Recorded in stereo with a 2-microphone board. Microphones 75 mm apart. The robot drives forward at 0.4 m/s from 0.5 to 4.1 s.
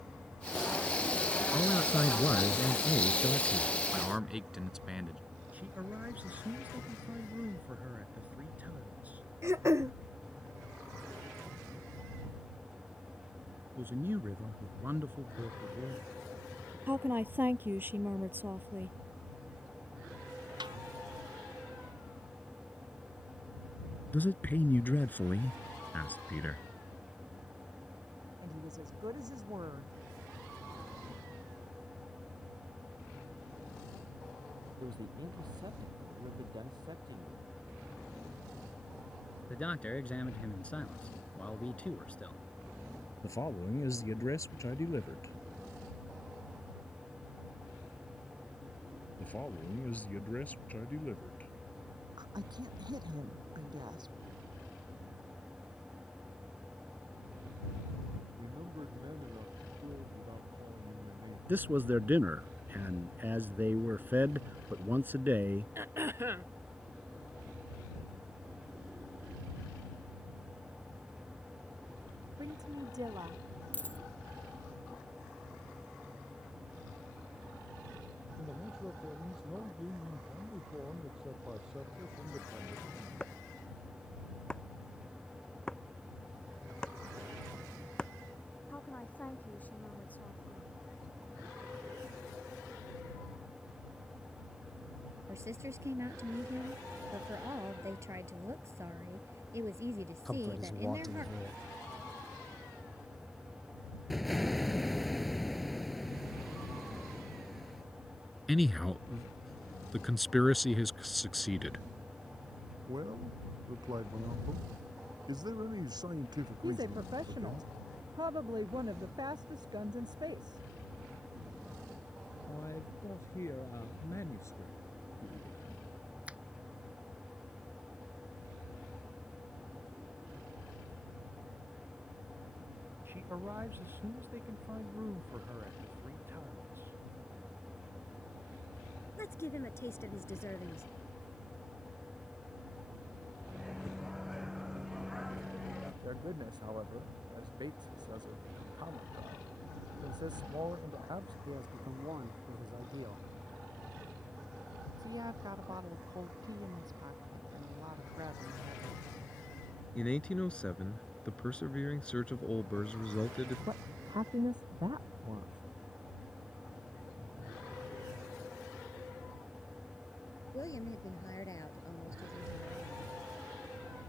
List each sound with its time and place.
1.5 s a man speaking: 25° left (ahead or behind); by 3.8 s 20° left (ahead or behind)
3.9 s a man speaking: 5° right (ahead or behind); by 5.2 s 10° right (ahead or behind)
5.5 s a man speaking: 20° right (ahead or behind)
9.4 s throat clearing: 40° right (ahead or behind)
13.8 s a man speaking: 30° right (ahead or behind)
16.9 s a woman speaking: 30° right (ahead or behind)
20.6 s a snare drum: 85° right
24.1 s a man speaking: 25° left (ahead or behind)
28.4 s a woman speaking: 60° right (ahead or behind)
34.8 s a man speaking: 65° right (ahead or behind)
39.5 s a man speaking: 20° left (ahead or behind)
43.2 s a man speaking: 45° left (ahead or behind)
49.2 s a man speaking: 20° left (ahead or behind)
52.2 s a woman speaking: 70° right (ahead or behind)
58.4 s a man speaking: 80° right
61.5 s a man speaking: 30° right (ahead or behind)
65.8 s throat clearing: 35° right (ahead or behind)
72.4 s a woman speaking: 55° right (ahead or behind)
73.7 s a dropped coin: 25° left (ahead or behind)
78.4 s a man speaking: 5° right (ahead or behind)
83.2 s chopping: 15° left (ahead or behind)
88.7 s a woman speaking: 20° left (ahead or behind)
95.3 s a woman speaking: 40° right (ahead or behind)
100.2 s a man speaking: centre (ahead or behind)
104.1 s an explosion: centre (ahead or behind)
108.5 s a man speaking: centre (ahead or behind)
112.9 s a man speaking: 70° right (ahead or behind)
116.6 s a woman speaking: 70° right (ahead or behind)
122.5 s a man speaking: 40° left (ahead or behind)
126.3 s a finger snap: 15° right (ahead or behind)
133.1 s a man speaking: 30° right (ahead or behind)
139.2 s a woman speaking: 35° left (ahead or behind)
143.5 s a microwave: 5° right (ahead or behind)
146.0 s a man speaking: 75° right (ahead or behind)
151.4 s a man speaking: 75° right (ahead or behind)
155.0 s a woman speaking: 60° right (ahead or behind)
159.9 s a man speaking: 15° left (ahead or behind)
163.7 s a woman speaking: 75° right (ahead or behind)
170.5 s a woman speaking: 50° left (ahead or behind)